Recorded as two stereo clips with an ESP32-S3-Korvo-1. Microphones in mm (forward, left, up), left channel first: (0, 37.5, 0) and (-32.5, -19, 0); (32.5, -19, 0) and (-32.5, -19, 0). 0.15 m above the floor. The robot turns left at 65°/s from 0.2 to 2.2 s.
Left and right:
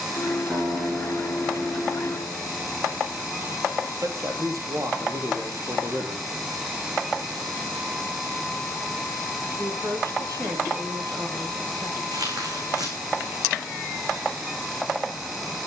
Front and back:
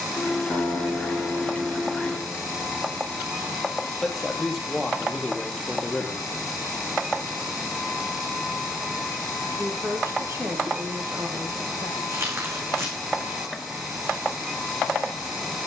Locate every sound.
0.5 s a guitar: 45° right, 9.5 m; by 3.6 s 155° right, 9.5 m
4.0 s a man speaking: 85° right, 3.5 m
9.5 s a woman speaking: 140° right, 4.5 m
12.1 s tearing paper: 130° right, 5.5 m